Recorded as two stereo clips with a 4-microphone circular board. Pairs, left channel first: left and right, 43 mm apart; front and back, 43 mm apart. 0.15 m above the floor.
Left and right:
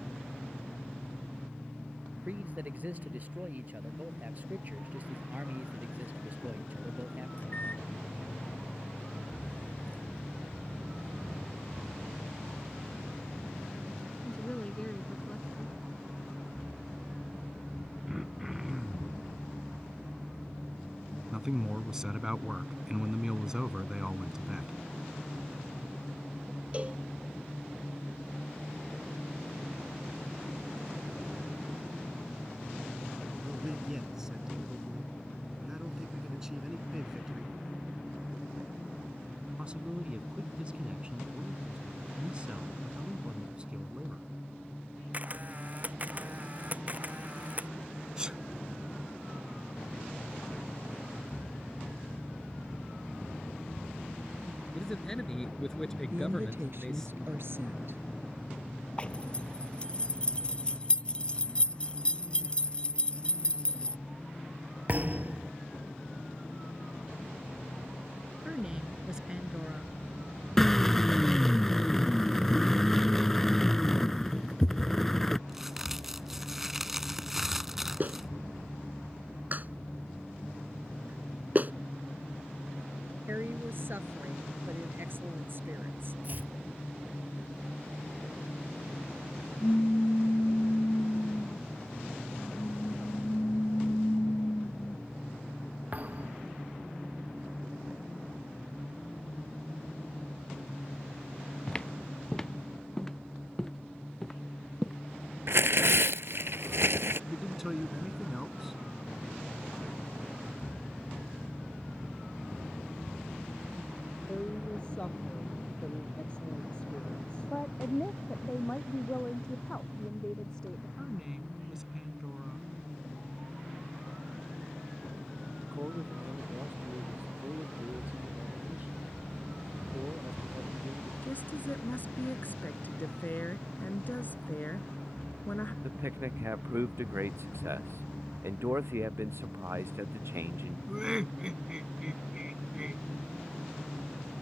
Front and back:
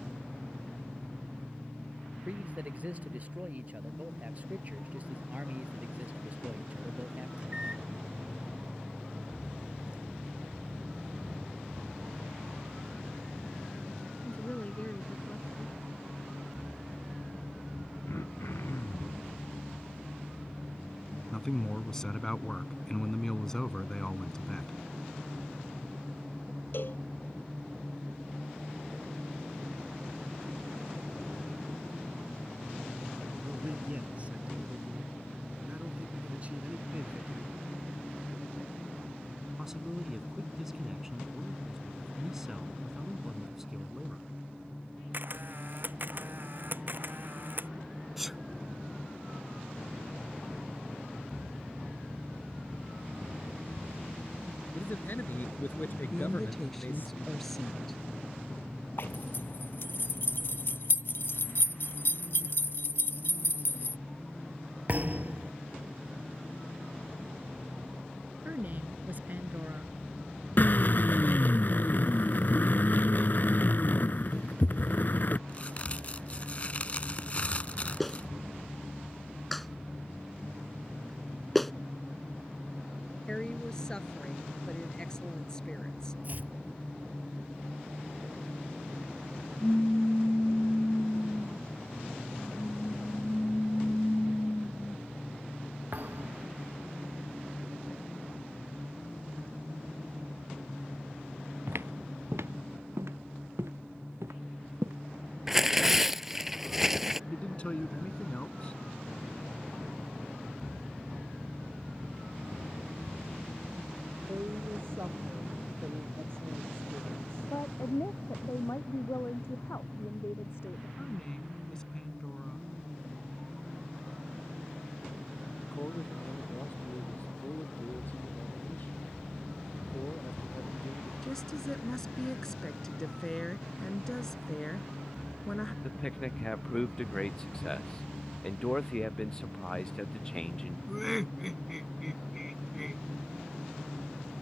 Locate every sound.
2.2 s a man speaking: 135° right
7.4 s a microwave: 125° left
14.2 s a woman speaking: 35° left
18.1 s throat clearing: 10° right
21.3 s a man speaking: 45° right
26.7 s a cowbell: 30° right
33.4 s a man speaking: 160° right
39.6 s a man speaking: 115° right
45.1 s a camera shutter: 140° right
48.2 s a sneeze: 105° right
54.8 s a man speaking: 15° left
56.1 s a woman speaking: 85° right
59.0 s a zipper: 25° left
64.9 s a thud: 135° right
68.5 s a woman speaking: 155° right
70.6 s a drill: 10° left
75.5 s a crack: 10° right
78.0 s a clap: 85° right
83.3 s a woman speaking: 70° right
86.2 s chopping: 135° right
89.6 s a pop: 50° left
95.9 s a thud: 140° right
101.7 s footsteps: 160° left; by 105.0 s 175° left
105.5 s tearing paper: 100° right
107.3 s a man speaking: 15° right
114.3 s a woman speaking: 155° left
117.4 s a woman speaking: 20° left
121.0 s a woman speaking: 30° right
125.6 s a man speaking: 45° right
131.2 s a woman speaking: 75° left
135.8 s a man speaking: 75° right
140.9 s laughter: 105° right